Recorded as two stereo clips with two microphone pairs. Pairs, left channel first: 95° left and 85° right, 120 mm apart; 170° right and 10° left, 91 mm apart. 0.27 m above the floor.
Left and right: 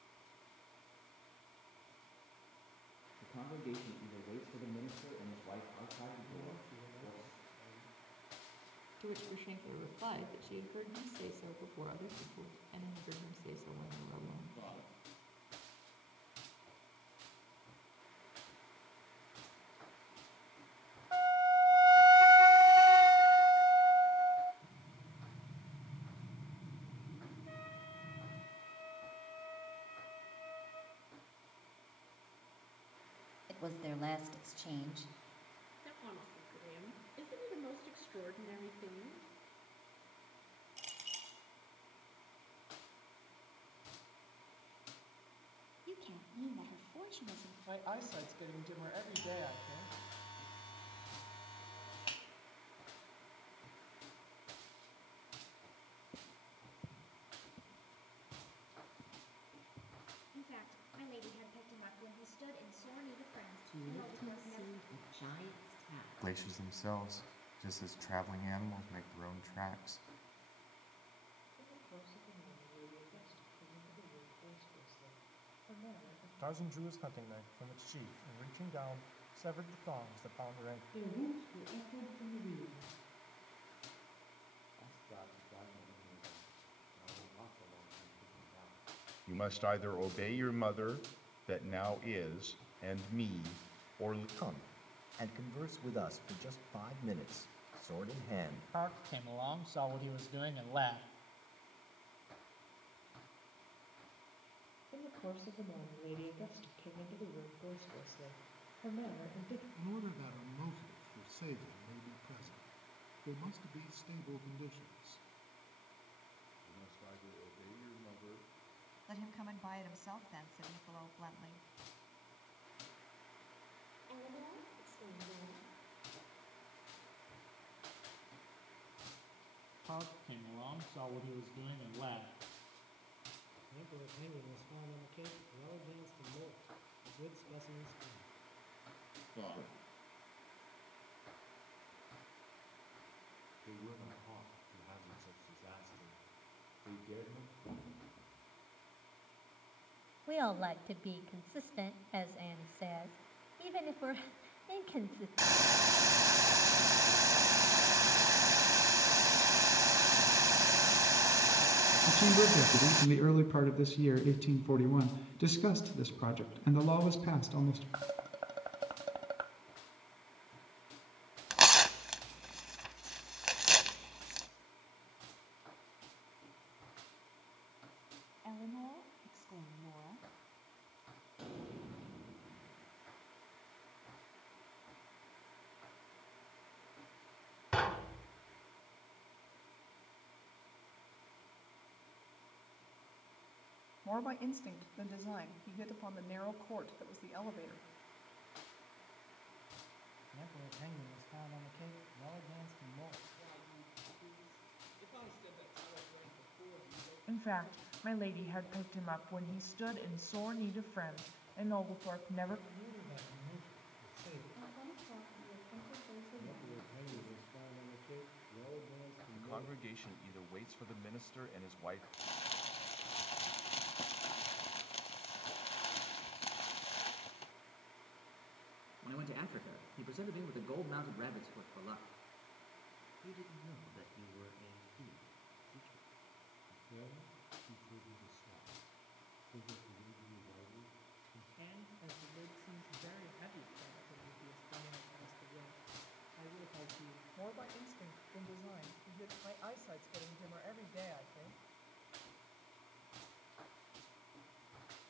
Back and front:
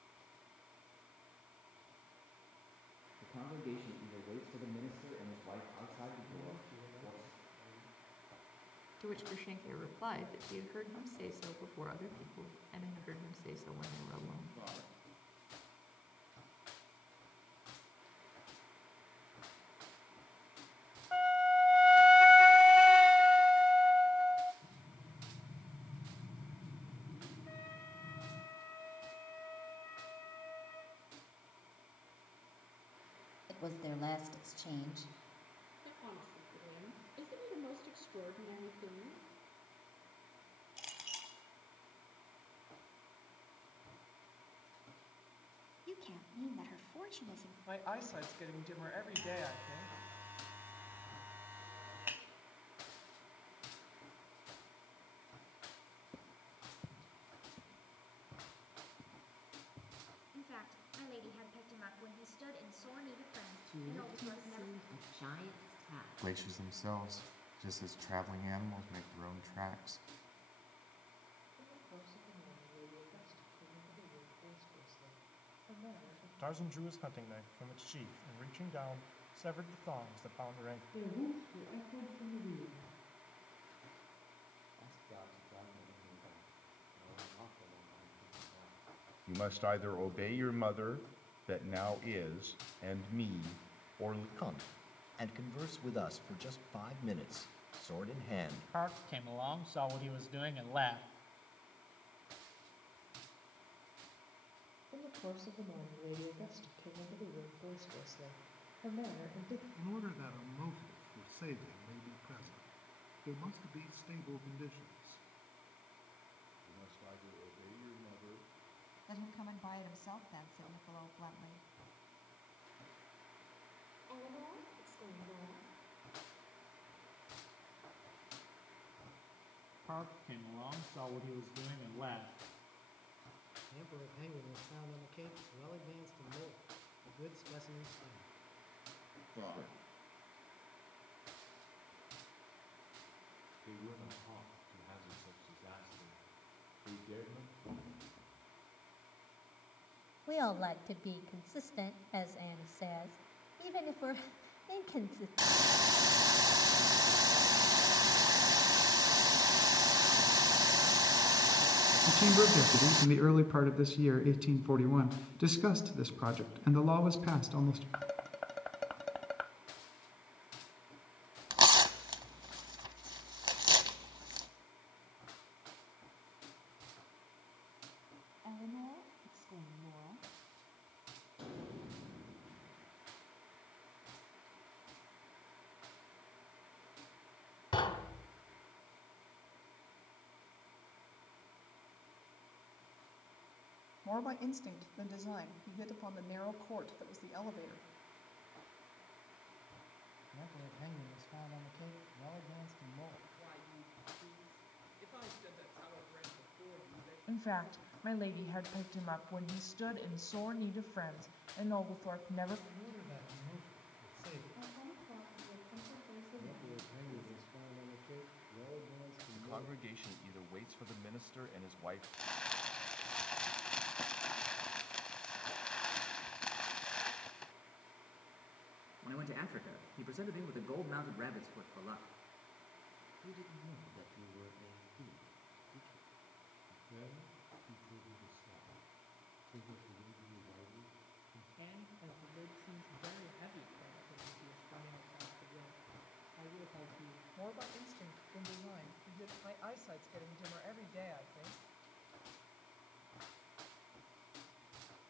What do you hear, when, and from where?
3.2 s a man speaking: 75° left, 5 m; by 7.3 s 65° left, 9 m
6.3 s a man speaking: 20° right, 4.5 m
9.0 s a woman speaking: 85° right, 2.5 m
14.6 s a man speaking: 70° left, 3 m
21.1 s a flute: 65° right, 0.5 m
24.6 s breathing: 125° left, 1.2 m
27.4 s a flute: 120° left, 8.5 m
33.5 s a woman speaking: 170° right, 1.7 m
35.9 s a woman speaking: 10° right, 4.5 m
40.8 s a clink: 70° right, 3.5 m
45.9 s a woman speaking: 90° right, 1.8 m
47.7 s a woman speaking: 95° right, 2.0 m
49.1 s a buzzer: 65° left, 1.3 m
56.1 s footsteps: 95° left, 1.6 m; by 59.9 s 85° left, 5 m
60.3 s a woman speaking: 95° left, 4 m
63.6 s a woman speaking: 85° left, 3 m
66.2 s a man speaking: 40° left, 1.7 m
71.6 s a woman speaking: 55° left, 8.5 m
76.4 s a man speaking: 70° right, 1.4 m
80.9 s a woman speaking: 135° left, 7 m
84.8 s a man speaking: 15° left, 8.5 m
89.3 s a man speaking: 25° left, 1.1 m
94.4 s a man speaking: 85° right, 1.3 m
98.7 s a man speaking: 60° right, 1.3 m
104.9 s a woman speaking: 60° left, 5 m
109.8 s a man speaking: 60° right, 2 m
116.6 s a man speaking: 40° left, 5 m
119.1 s a woman speaking: 170° right, 1.8 m
124.1 s a woman speaking: 55° right, 7.5 m
129.9 s a man speaking: 50° right, 1.8 m
133.7 s a man speaking: 85° right, 2 m
139.3 s a man speaking: 60° left, 3 m
143.7 s a man speaking: 20° right, 7 m
147.6 s a thud: 45° left, 4.5 m
150.3 s a woman speaking: 150° right, 1.2 m
155.4 s a hiss: 25° right, 0.7 m
162.1 s a man speaking: 85° left, 3 m
167.9 s dishes clattering: 90° right, 0.8 m
171.5 s tearing paper: straight ahead, 0.8 m
178.4 s a woman speaking: straight ahead, 1.5 m
181.4 s an explosion: straight ahead, 6.5 m
187.7 s knocking: 175° left, 1.7 m
194.1 s a woman speaking: 160° left, 1.8 m
200.3 s a man speaking: 145° right, 1.7 m
203.4 s a woman speaking: 75° left, 5 m
207.3 s a woman speaking: 155° left, 1.4 m
212.7 s a man speaking: 60° right, 5.5 m
214.6 s a woman speaking: 10° left, 9.5 m
216.4 s a man speaking: 60° left, 5 m
219.3 s a man speaking: 40° left, 1.0 m
222.1 s crumpling: 110° left, 0.5 m
229.0 s a man speaking: 40° right, 3 m
233.2 s a man speaking: 5° right, 4 m
236.9 s a man speaking: 75° left, 5 m
241.6 s a woman speaking: 25° right, 5 m
247.4 s a woman speaking: 105° left, 1.5 m
249.4 s a woman speaking: 50° right, 1.6 m